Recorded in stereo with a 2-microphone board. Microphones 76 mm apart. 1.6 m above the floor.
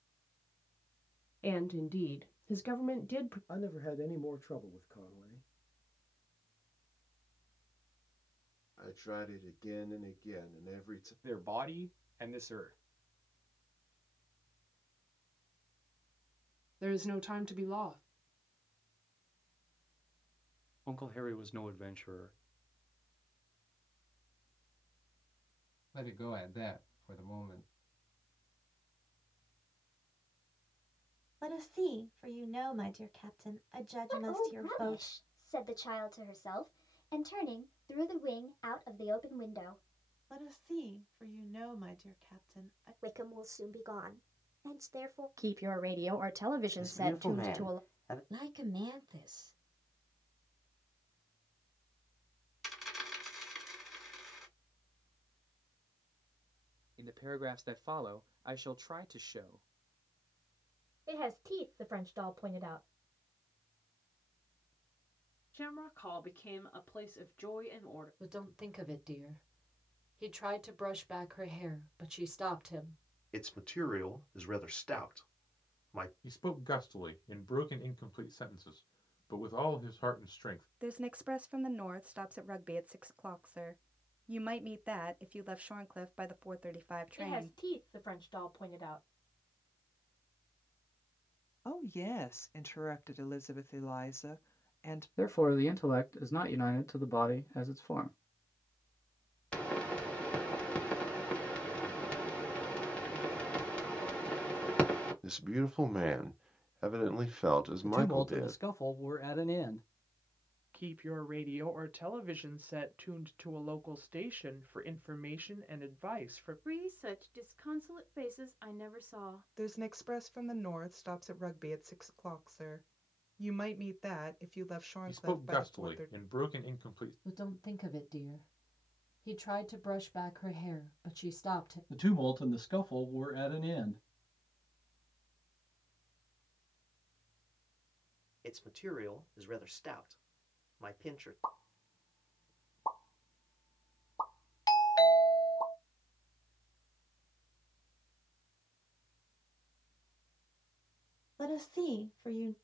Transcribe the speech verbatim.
And, indeed, his government did... I never had any more trouble with Conway. I tried it again and again, and every time... Their body and this earth. There is no time to be lost. Uncle Harry was no adventurer. Let it go at that for the moment. Let us see, for you know, my dear captain, I judge but amongst oh, your rubbish, both, said the child to herself, and turning, threw the ring out of the open window. Let us see, for you know, my dear captain, I... Wickham will soon be gone, and therefore keep your radio or television this set tuned man. to a... Have... Like a mantis. In the paragraphs that follow, I shall try to show. It has teeth, the French doll pointed out. Shamrock Hall became a place of joy and order. But don't think of it, dear. He tried to brush back her hair, but she stopped him. Its material is rather stout. My... He spoke gustily, in broken, incomplete sentences, but with all his heart and strength. There's an express from the north stops at Rugby at six o'clock, sir. You might meet that if you left Shorncliffe by the four thirty-five train. It has teeth, the French doll pointed out. Oh, yes, interrupted Elizabeth Eliza, and... Therefore, the intellect is not united to the body as its form. This beautiful man evidently felt as the Michael did. The scuffle were at an end. Keep your radio or television set tuned to a local station for information and advice for three such disconsolate faces I never saw. There's an express from the north stops at Rugby at six o'clock, sir. You might meet that if you left Shorncliffe. He spoke gustily, in broken, incomplete. But don't think of it, dear. He tried to brush back her hair, but she stopped him. The tumult and the scuffle were at an end. Its material is rather stout. My pincher. Let us see, for you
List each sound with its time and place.
1.4 s a woman speaking: 30° left (ahead or behind), 0.8 m
3.5 s a man speaking: 35° left (ahead or behind), 0.6 m
8.8 s a man speaking: 45° left (ahead or behind), 1.2 m
11.2 s a man speaking: 35° right (ahead or behind), 1.0 m
16.8 s a woman speaking: 10° right (ahead or behind), 1.4 m
20.9 s a man speaking: 10° left (ahead or behind), 0.7 m
25.9 s a man speaking: 70° left (ahead or behind), 1.7 m
31.4 s a woman speaking: 5° right (ahead or behind), 1.5 m
34.1 s a woman speaking: 55° left (ahead or behind), 1.4 m
40.3 s a woman speaking: centre (ahead or behind), 1.5 m
43.0 s a woman speaking: 40° right (ahead or behind), 0.8 m
45.4 s a woman speaking: 45° right (ahead or behind), 0.6 m
46.8 s a man speaking: 35° left (ahead or behind), 1.3 m
48.3 s a woman speaking: 70° right (ahead or behind), 1.2 m
52.6 s a dropped coin: centre (ahead or behind), 1.5 m
57.0 s a man speaking: 65° right (ahead or behind), 0.6 m
61.1 s a woman speaking: 45° right (ahead or behind), 0.9 m
65.5 s a woman speaking: 25° left (ahead or behind), 0.9 m
68.2 s a woman speaking: 5° right (ahead or behind), 1.3 m
73.3 s a man speaking: 15° left (ahead or behind), 1.2 m
76.2 s a man speaking: 70° left (ahead or behind), 0.8 m
80.8 s a woman speaking: 15° right (ahead or behind), 0.6 m
87.2 s a woman speaking: 75° left (ahead or behind), 1.5 m
91.7 s a woman speaking: 35° left (ahead or behind), 0.7 m
95.2 s a man speaking: 40° left (ahead or behind), 0.7 m
99.5 s a pop: 15° left (ahead or behind), 1.5 m
105.2 s a man speaking: 10° right (ahead or behind), 0.7 m
107.8 s a man speaking: 40° left (ahead or behind), 0.5 m
110.7 s a woman speaking: 20° right (ahead or behind), 0.7 m
116.7 s a woman speaking: 20° right (ahead or behind), 0.9 m
119.6 s a woman speaking: centre (ahead or behind), 0.9 m
125.1 s a man speaking: 70° left (ahead or behind), 0.7 m
127.2 s a woman speaking: 55° left (ahead or behind), 1.2 m
131.9 s a man speaking: 75° left (ahead or behind), 1.3 m
138.4 s a man speaking: 10° right (ahead or behind), 1.3 m
141.4 s a pop: 65° left (ahead or behind), 1.1 m
144.7 s a doorbell: 55° left (ahead or behind), 0.6 m
151.4 s a woman speaking: 60° left (ahead or behind), 1.6 m